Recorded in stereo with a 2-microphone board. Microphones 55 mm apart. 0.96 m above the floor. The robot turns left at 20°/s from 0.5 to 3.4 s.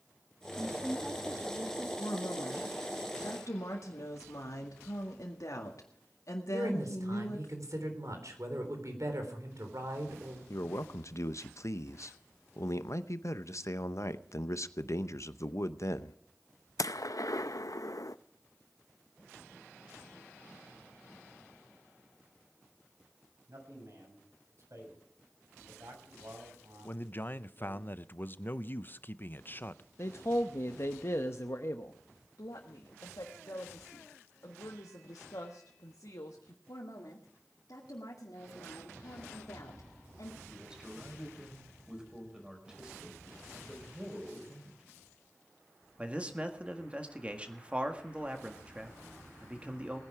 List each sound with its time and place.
0.6 s a woman speaking: 10° right (ahead or behind), 1.3 m; by 1.9 s 35° right (ahead or behind), 1.3 m
2.0 s a woman speaking: 70° left (ahead or behind), 2.0 m
6.5 s a woman speaking: 70° right (ahead or behind), 3.5 m
10.5 s a man speaking: 55° left (ahead or behind), 0.7 m
16.8 s a gunshot: 80° left, 0.5 m
23.5 s a man speaking: 65° right (ahead or behind), 6.5 m
26.9 s a man speaking: 35° left (ahead or behind), 0.5 m
30.0 s a man speaking: 50° left (ahead or behind), 0.9 m
32.4 s a woman speaking: 75° left (ahead or behind), 1.4 m
36.7 s a woman speaking: 80° left, 1.9 m
40.5 s a man speaking: 15° right (ahead or behind), 5 m
46.0 s a man speaking: 20° right (ahead or behind), 1.7 m